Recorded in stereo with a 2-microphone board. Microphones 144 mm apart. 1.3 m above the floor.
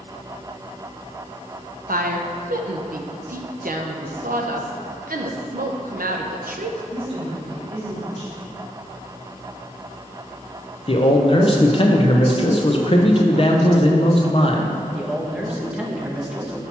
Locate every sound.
1.9 s a woman speaking: 80° right, 0.7 m
6.9 s a woman speaking: 40° right (ahead or behind), 2 m
10.9 s a man speaking: 40° left (ahead or behind), 0.6 m
14.9 s a man speaking: 5° right (ahead or behind), 0.9 m